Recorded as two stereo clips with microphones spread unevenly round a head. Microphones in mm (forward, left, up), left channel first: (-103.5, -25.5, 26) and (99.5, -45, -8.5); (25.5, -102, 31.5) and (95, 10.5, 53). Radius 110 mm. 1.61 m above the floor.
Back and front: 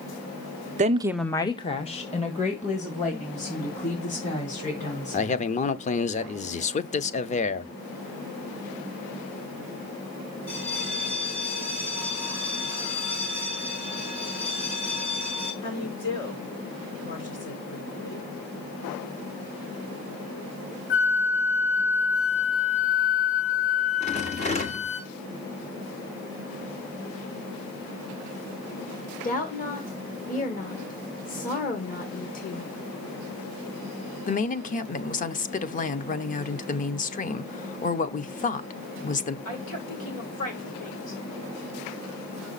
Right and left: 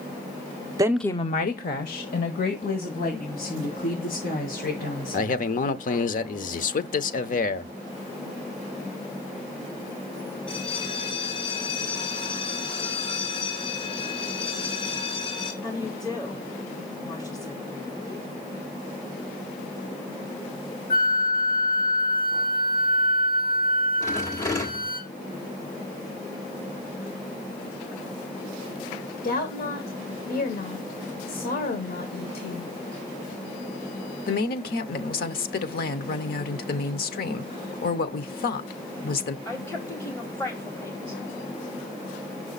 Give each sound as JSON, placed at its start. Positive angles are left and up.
{"t": 0.8, "sound": "a woman speaking", "azimuth_deg": 40, "distance_m": 0.5}
{"t": 5.1, "sound": "a man speaking", "azimuth_deg": -125, "distance_m": 0.7}
{"t": 10.5, "sound": "a bell", "azimuth_deg": 175, "distance_m": 4.0}
{"t": 15.6, "sound": "a woman speaking", "azimuth_deg": 165, "distance_m": 4.5}
{"t": 20.9, "sound": "a flute", "azimuth_deg": -160, "distance_m": 1.9}
{"t": 24.0, "sound": "a rattle", "azimuth_deg": 160, "distance_m": 1.2}
{"t": 29.2, "sound": "a woman speaking", "azimuth_deg": -135, "distance_m": 1.4}
{"t": 34.3, "sound": "a woman speaking", "azimuth_deg": -135, "distance_m": 0.9}
{"t": 39.5, "sound": "a woman speaking", "azimuth_deg": 155, "distance_m": 3.5}